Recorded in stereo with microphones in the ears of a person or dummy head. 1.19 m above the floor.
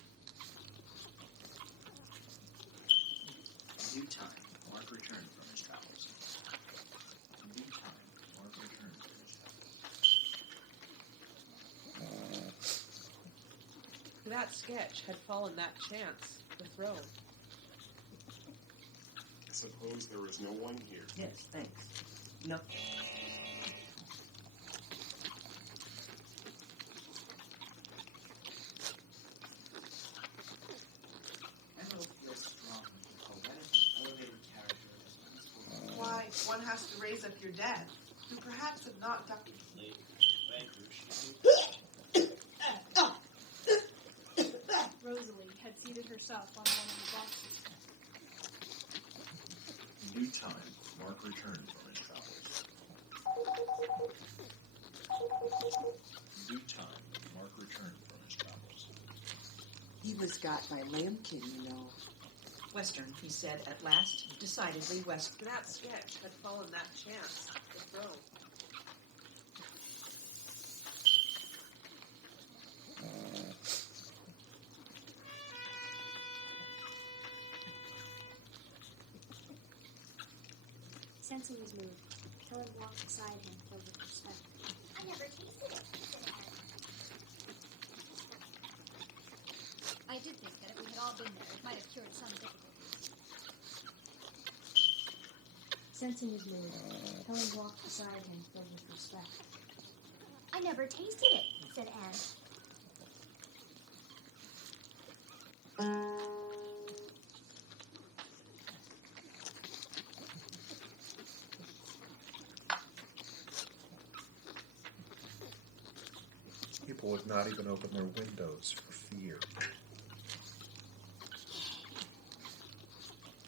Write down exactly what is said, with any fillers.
In due time, Mark returned from his travels. In due time, Mark returned from his travels. That sketch had fallen that chance, the throne. I suppose there is no one here. Yes, thanks. No. One has to raise up your dead, who perhaps have not done Rosalie had seated herself on one of the boxes. In due time, Mark returned from his travels. In due time, Mark returned from his travels. He was got by Lambkin, you know. Western, he said at last, decidedly Western. That sketch had fallen that chance, the throne. Sensing his mood, Helen walked beside him for the respect. I never tasted it, said Helen. I did think that if we had all been there, it might have cured some difficulties. Sensing his mood, Helen walked beside him filled with respect. I never tasted it, said Anne. People would not even open their windows for fear.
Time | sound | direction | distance
3.8 | a man speaking | 75° left (ahead or behind) | 2 m
7.4 | a man speaking | 60° left (ahead or behind) | 2.5 m
14.2 | a woman speaking | 30° right (ahead or behind) | 0.8 m
19.5 | a man speaking | 55° left (ahead or behind) | 2.5 m
21.1 | a man speaking | 35° left (ahead or behind) | 1.2 m
22.7 | a buzzer | 50° left (ahead or behind) | 2.5 m
31.8 | a man speaking | 80° left | 2.5 m
36.0 | a woman speaking | 80° left | 3 m
39.5 | a man speaking | 40° right (ahead or behind) | 2.0 m
41.4 | a shout | 40° left (ahead or behind) | 1.2 m
45.0 | a woman speaking | 10° left (ahead or behind) | 1.5 m
46.6 | a dropped coin | centre (ahead or behind) | 0.8 m
50.0 | a man speaking | 60° left (ahead or behind) | 2.5 m
53.2 | a phone ringing | 65° left (ahead or behind) | 4.5 m
56.4 | a man speaking | 35° left (ahead or behind) | 1.1 m
60.0 | a woman speaking | 65° left (ahead or behind) | 0.8 m
62.7 | a man speaking | 25° right (ahead or behind) | 2 m
65.4 | a woman speaking | 70° left (ahead or behind) | 1.4 m
69.7 | a hiss | 45° left (ahead or behind) | 1.6 m
75.2 | a trumpet | 40° left (ahead or behind) | 1.7 m
81.2 | a woman speaking | 35° right (ahead or behind) | 0.6 m
85.0 | a woman speaking | 85° left | 2.5 m
90.1 | a woman speaking | 25° right (ahead or behind) | 0.7 m
95.9 | a woman speaking | 55° left (ahead or behind) | 0.8 m
100.5 | a woman speaking | 75° right (ahead or behind) | 0.6 m
105.8 | a guitar | 10° right (ahead or behind) | 2 m
112.7 | a clap | centre (ahead or behind) | 0.6 m
116.9 | a man speaking | 45° right (ahead or behind) | 0.5 m
119.6 | a clunk | 50° left (ahead or behind) | 1.2 m
121.5 | whispering | 80° left | 3 m